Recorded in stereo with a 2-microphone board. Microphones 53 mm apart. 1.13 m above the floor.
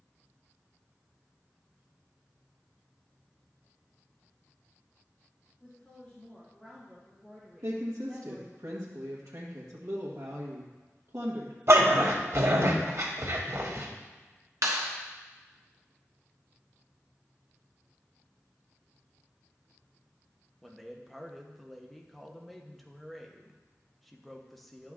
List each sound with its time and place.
5.6 s a woman speaking: 25° left (ahead or behind), 2.5 m; by 8.6 s 45° right (ahead or behind), 0.7 m
7.6 s a woman speaking: 70° right (ahead or behind), 1.5 m
11.7 s a dog barking: 55° right (ahead or behind), 1.4 m
14.6 s a clap: 70° right (ahead or behind), 1.1 m
20.6 s a man speaking: centre (ahead or behind), 1.0 m